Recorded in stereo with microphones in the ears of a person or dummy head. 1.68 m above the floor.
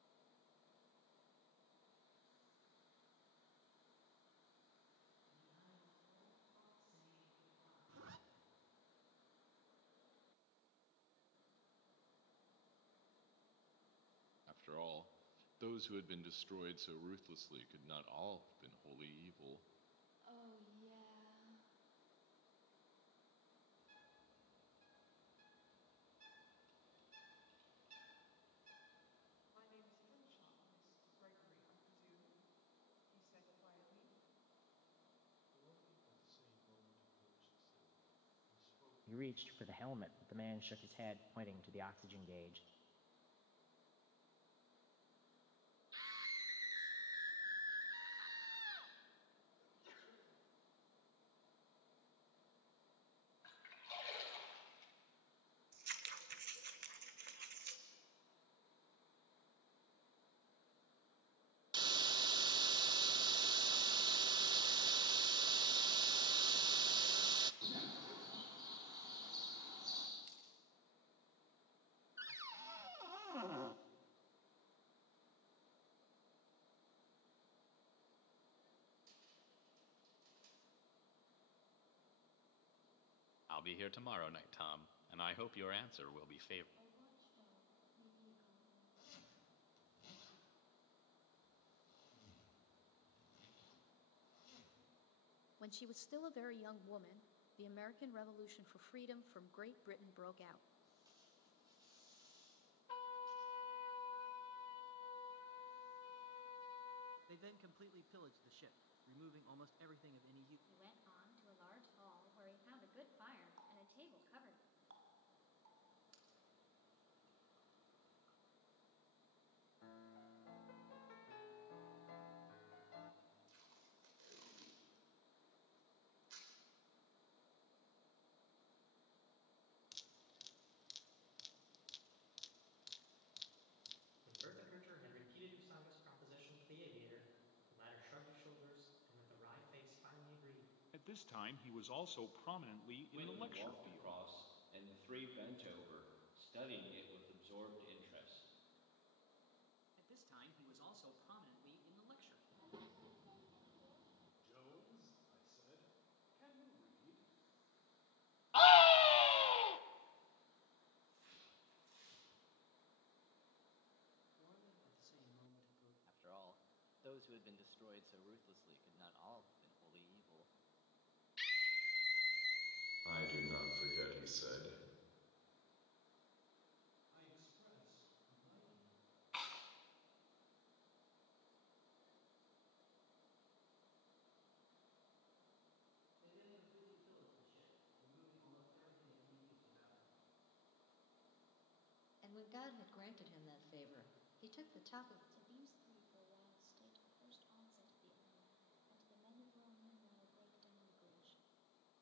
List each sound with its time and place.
5.2 s a man speaking: 65° right (ahead or behind), 7.5 m
7.9 s a zipper: 70° right (ahead or behind), 1.1 m
14.5 s a man speaking: 50° right (ahead or behind), 0.5 m
20.2 s a woman speaking: 45° right (ahead or behind), 1.8 m
23.8 s a bird: 40° right (ahead or behind), 7.5 m
29.5 s a woman speaking: 55° left (ahead or behind), 9.5 m
35.5 s a man speaking: centre (ahead or behind), 6.5 m
39.1 s a man speaking: 10° right (ahead or behind), 0.6 m
45.9 s a scream: 20° right (ahead or behind), 1.8 m
49.6 s a sneeze: 85° left, 6 m
53.4 s a splash: 20° left (ahead or behind), 9 m
55.7 s scissors: 50° right (ahead or behind), 1.1 m
61.7 s a hiss: 25° right (ahead or behind), 0.9 m
67.6 s a bird: 20° right (ahead or behind), 4.5 m
70.3 s a dropped coin: 45° right (ahead or behind), 2 m
72.2 s a cupboard door: 15° right (ahead or behind), 0.7 m
79.1 s a cupboard door: 50° right (ahead or behind), 5.5 m
83.5 s a man speaking: 50° left (ahead or behind), 0.9 m
86.8 s a woman speaking: 20° right (ahead or behind), 4.5 m
89.0 s a zipper: 50° left (ahead or behind), 6.5 m
95.6 s a woman speaking: 60° left (ahead or behind), 0.8 m
100.8 s tape being pulled: 20° right (ahead or behind), 7 m
102.9 s a trumpet: 30° left (ahead or behind), 2.5 m
107.3 s a man speaking: 70° right (ahead or behind), 0.9 m
110.7 s a woman speaking: 10° right (ahead or behind), 3.5 m
113.6 s a running tap: 70° right (ahead or behind), 3 m
119.8 s a piano: 80° left, 3 m
123.5 s tape being pulled: 75° right (ahead or behind), 4 m
129.9 s dripping: centre (ahead or behind), 1.0 m
134.2 s a man speaking: 50° right (ahead or behind), 5.5 m
140.9 s a man speaking: 35° left (ahead or behind), 1.0 m
143.2 s a man speaking: 40° right (ahead or behind), 3.5 m
150.0 s a man speaking: 80° right, 2.5 m
152.5 s a child speaking: 20° right (ahead or behind), 1.0 m
154.4 s a man speaking: 5° right (ahead or behind), 4.5 m
158.5 s a scream: 30° left (ahead or behind), 1.4 m
161.1 s tearing paper: 70° right (ahead or behind), 8 m
164.4 s a man speaking: 80° left, 3.5 m
166.1 s a man speaking: 15° right (ahead or behind), 1.0 m
171.4 s a scream: centre (ahead or behind), 2.5 m
173.1 s a man speaking: 75° right (ahead or behind), 5.5 m
177.1 s a man speaking: 65° right (ahead or behind), 9 m
179.3 s tearing paper: centre (ahead or behind), 4 m
186.2 s a man speaking: 85° right, 7.5 m
192.2 s a woman speaking: 20° left (ahead or behind), 3 m
195.3 s a woman speaking: 30° right (ahead or behind), 3 m